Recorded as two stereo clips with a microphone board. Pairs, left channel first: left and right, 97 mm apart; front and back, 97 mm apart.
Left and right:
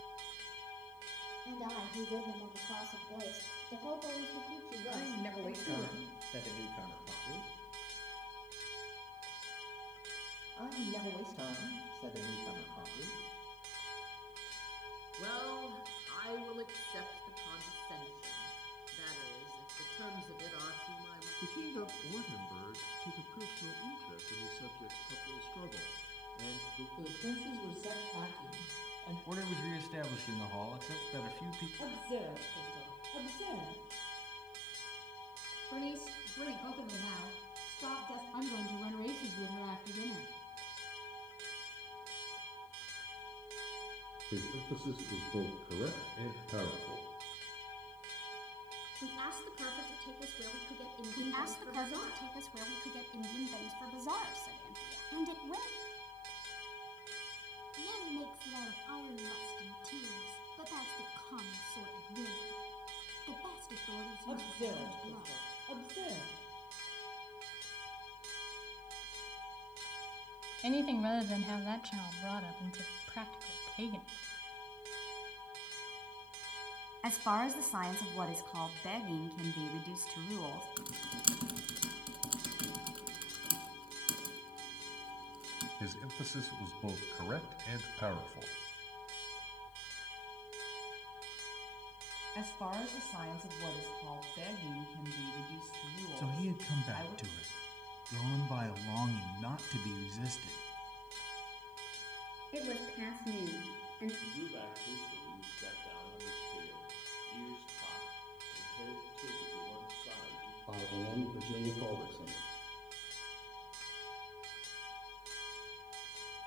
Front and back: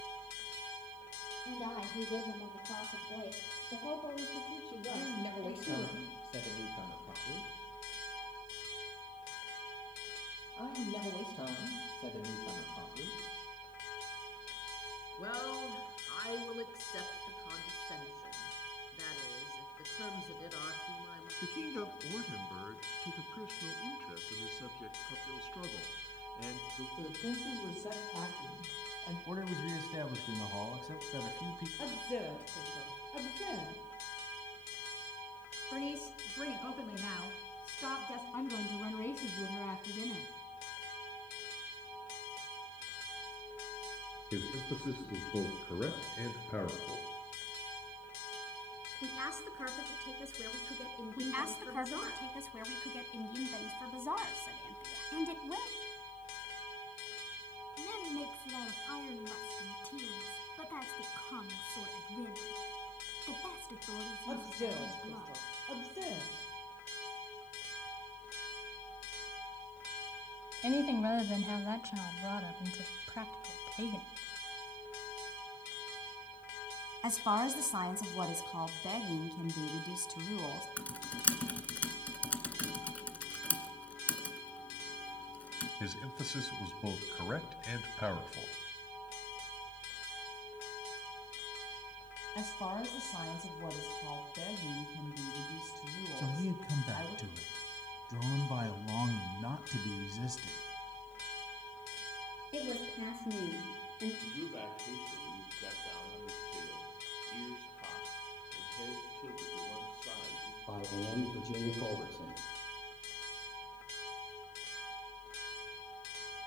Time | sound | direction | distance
1.4 | a woman speaking | 45° right | 6.5 m
4.9 | a man speaking | 165° left | 5.5 m
10.6 | a man speaking | 40° right | 8.5 m
15.2 | a woman speaking | 45° right | 3.5 m
21.4 | a man speaking | 100° left | 3 m
27.0 | a woman speaking | 60° right | 8 m
29.3 | a man speaking | 175° right | 2 m
31.8 | a woman speaking | 75° right | 6 m
35.7 | a woman speaking | 110° left | 3.5 m
38.3 | a woman speaking | 60° left | 2 m
44.3 | a man speaking | 75° right | 3.5 m
49.0 | a woman speaking | 120° right | 3.5 m
51.2 | a woman speaking | 120° right | 1.5 m
57.8 | a woman speaking | 65° right | 1.8 m
64.3 | a woman speaking | 125° right | 5 m
70.6 | a woman speaking | 165° right | 1.1 m
77.0 | a woman speaking | 160° right | 1.5 m
80.8 | typing on a keyboard | 75° right | 1.7 m
85.8 | a man speaking | 105° right | 1.5 m
92.3 | a woman speaking | 15° left | 1.8 m
96.2 | a man speaking | 175° right | 1.4 m
102.5 | a woman speaking | 160° right | 4.5 m
104.2 | a man speaking | 75° right | 7.5 m
110.7 | a man speaking | 50° right | 8.5 m